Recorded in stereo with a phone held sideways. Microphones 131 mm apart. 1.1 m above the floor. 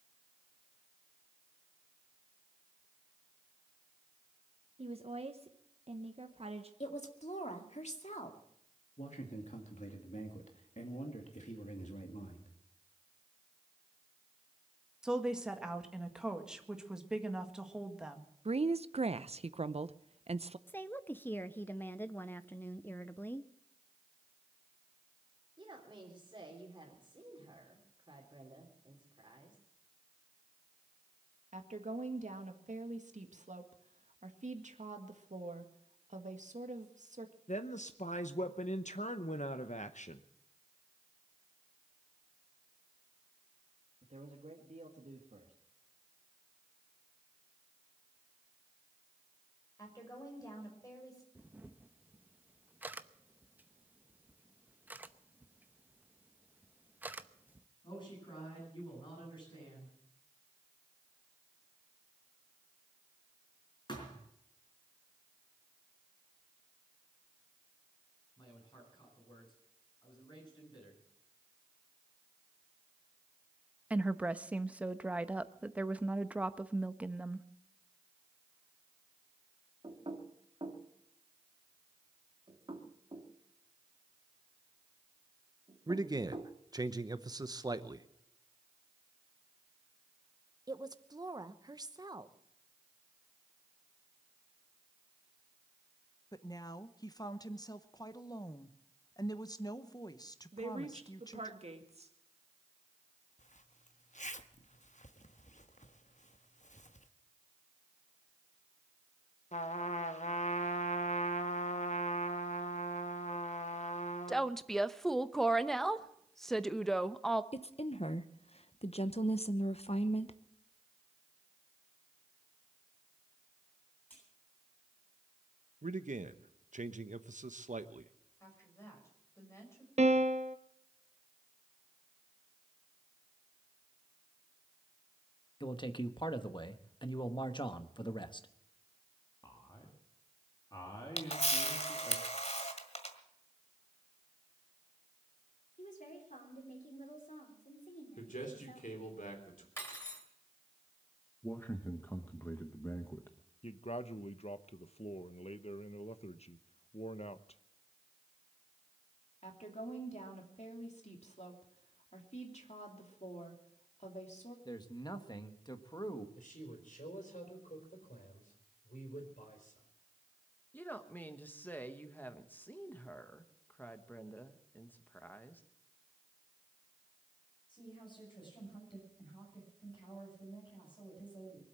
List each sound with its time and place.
4.8 s a woman speaking: 50° right (ahead or behind), 1.1 m
6.8 s a woman speaking: 60° left (ahead or behind), 2 m
9.0 s a man speaking: 65° left (ahead or behind), 2.5 m
15.0 s a woman speaking: 5° right (ahead or behind), 1.8 m
18.4 s a woman speaking: 55° right (ahead or behind), 0.6 m
20.7 s a woman speaking: 15° left (ahead or behind), 0.6 m
25.6 s a woman speaking: 35° right (ahead or behind), 3.5 m
31.5 s a woman speaking: 70° right (ahead or behind), 1.8 m
37.5 s a woman speaking: 65° left (ahead or behind), 0.8 m
44.0 s a man speaking: 70° right (ahead or behind), 2 m
49.8 s a woman speaking: 25° left (ahead or behind), 6 m
51.4 s a camera shutter: 15° right (ahead or behind), 0.7 m
57.8 s a man speaking: 35° left (ahead or behind), 9.5 m
63.9 s a thud: 35° left (ahead or behind), 4.5 m
68.4 s a man speaking: 35° left (ahead or behind), 8.5 m
73.9 s a woman speaking: 10° right (ahead or behind), 0.8 m
79.8 s knocking: 40° right (ahead or behind), 1.7 m
85.9 s a man speaking: 30° right (ahead or behind), 0.8 m
90.7 s a woman speaking: 30° right (ahead or behind), 0.9 m
96.3 s a woman speaking: 30° left (ahead or behind), 0.9 m
100.5 s a woman speaking: 55° right (ahead or behind), 2 m
103.4 s a zipper: 70° left (ahead or behind), 0.9 m
109.5 s a trumpet: 65° left (ahead or behind), 1.2 m
114.3 s a woman speaking: 5° left (ahead or behind), 0.8 m
117.5 s a woman speaking: 50° left (ahead or behind), 0.8 m
124.1 s a crack: 15° left (ahead or behind), 9 m
125.8 s a man speaking: 75° right (ahead or behind), 0.9 m
128.4 s a woman speaking: 20° left (ahead or behind), 5.5 m
130.0 s a piano: 55° right (ahead or behind), 0.8 m
135.6 s a man speaking: 35° left (ahead or behind), 1.1 m
139.4 s a man speaking: 30° left (ahead or behind), 2.5 m
141.2 s a camera shutter: 55° left (ahead or behind), 2.0 m
145.8 s a woman speaking: 75° left (ahead or behind), 4 m
148.2 s a man speaking: 80° left, 3.5 m
149.8 s cutlery clinking: 20° left (ahead or behind), 3.5 m
151.4 s a man speaking: 15° left (ahead or behind), 0.9 m
153.6 s a man speaking: 55° left (ahead or behind), 0.8 m
159.4 s a woman speaking: 60° left (ahead or behind), 3 m
164.7 s a man speaking: 30° left (ahead or behind), 1.4 m
166.3 s a man speaking: 85° left, 4.5 m
170.7 s a woman speaking: 15° left (ahead or behind), 1.3 m
177.7 s a woman speaking: 40° left (ahead or behind), 7.5 m